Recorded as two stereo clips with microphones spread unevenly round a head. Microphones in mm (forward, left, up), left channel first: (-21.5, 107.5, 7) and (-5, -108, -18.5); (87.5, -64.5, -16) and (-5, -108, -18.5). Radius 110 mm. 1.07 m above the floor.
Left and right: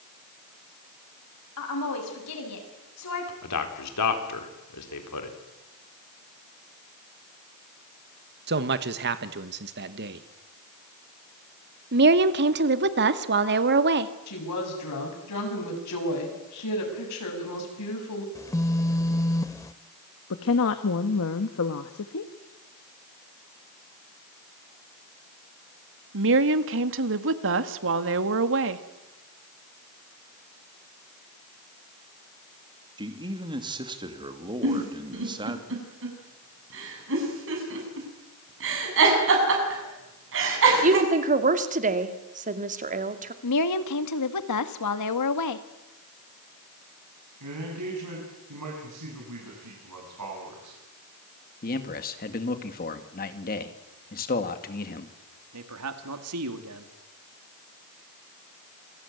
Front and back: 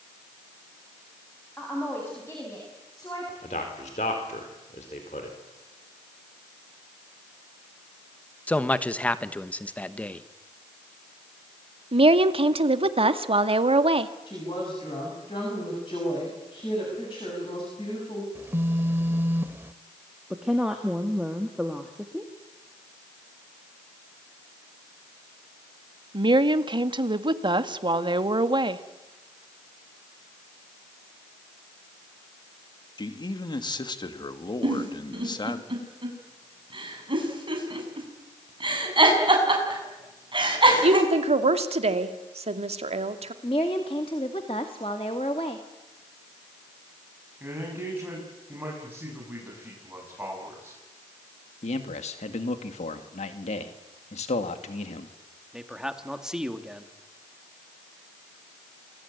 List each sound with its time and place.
1.6 s a woman speaking: 110° left, 7 m; by 3.3 s 95° left, 9 m
3.4 s a man speaking: 80° left, 4 m
8.5 s a man speaking: 50° right, 1.3 m
11.9 s a woman speaking: 125° right, 1.9 m
14.3 s a woman speaking: 90° left, 8 m
18.4 s a phone buzzing: 150° left, 0.9 m
20.3 s a woman speaking: 120° left, 1.5 m
26.1 s a woman speaking: 115° right, 1.8 m
33.0 s a man speaking: 20° right, 2.5 m
34.6 s a giggle: 120° right, 7.5 m
40.8 s a woman speaking: 140° right, 2.5 m
43.4 s a woman speaking: 90° left, 2 m
47.4 s a man speaking: 85° right, 8 m
51.6 s a man speaking: 40° left, 2 m
55.5 s a man speaking: 70° right, 2.5 m